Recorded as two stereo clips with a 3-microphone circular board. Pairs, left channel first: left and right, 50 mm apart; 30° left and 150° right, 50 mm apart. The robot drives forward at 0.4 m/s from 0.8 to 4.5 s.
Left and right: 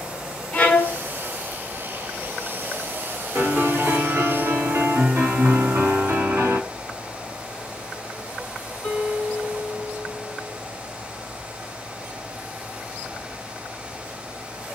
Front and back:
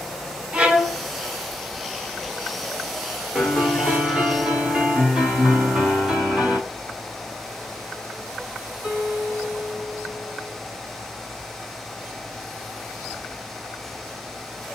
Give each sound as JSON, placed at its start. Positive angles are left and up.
{"t": 0.5, "sound": "a violin", "azimuth_deg": 145, "distance_m": 0.8}
{"t": 3.4, "sound": "a piano", "azimuth_deg": -75, "distance_m": 3.0}
{"t": 8.8, "sound": "a guitar", "azimuth_deg": 145, "distance_m": 2.0}